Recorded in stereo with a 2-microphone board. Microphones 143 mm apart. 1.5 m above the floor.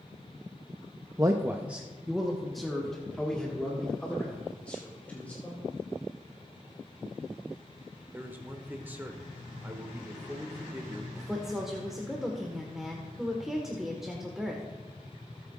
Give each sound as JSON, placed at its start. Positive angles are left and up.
{"t": 1.2, "sound": "a man speaking", "side_deg": -25, "distance_m": 0.6}
{"t": 8.1, "sound": "a man speaking", "side_deg": -15, "distance_m": 1.2}
{"t": 11.2, "sound": "a woman speaking", "side_deg": -5, "distance_m": 1.4}